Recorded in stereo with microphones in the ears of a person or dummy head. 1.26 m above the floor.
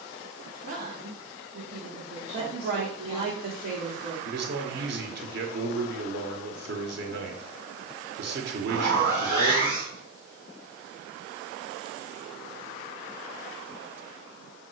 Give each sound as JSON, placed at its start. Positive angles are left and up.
{"t": 0.6, "sound": "a woman speaking", "side_deg": -50, "distance_m": 4.0}
{"t": 2.3, "sound": "a woman speaking", "side_deg": -60, "distance_m": 3.0}
{"t": 4.2, "sound": "a man speaking", "side_deg": -60, "distance_m": 1.4}
{"t": 8.7, "sound": "a zipper", "side_deg": -75, "distance_m": 3.0}